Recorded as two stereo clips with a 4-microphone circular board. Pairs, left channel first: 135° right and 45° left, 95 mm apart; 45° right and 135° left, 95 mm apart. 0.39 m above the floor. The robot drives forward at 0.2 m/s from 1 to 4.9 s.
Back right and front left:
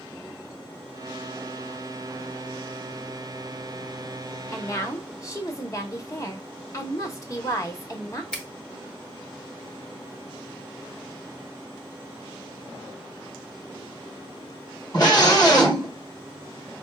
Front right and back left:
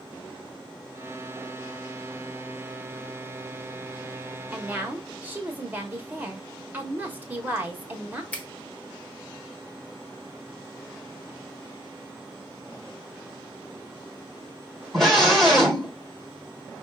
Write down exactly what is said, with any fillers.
And now, she was in Vanity Fair, and must be wise and not...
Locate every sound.
4.5 s a woman speaking: 160° right, 1.0 m; by 8.2 s 165° right, 1.0 m
8.3 s a finger snap: 75° right, 0.9 m
14.9 s a scream: 130° right, 1.8 m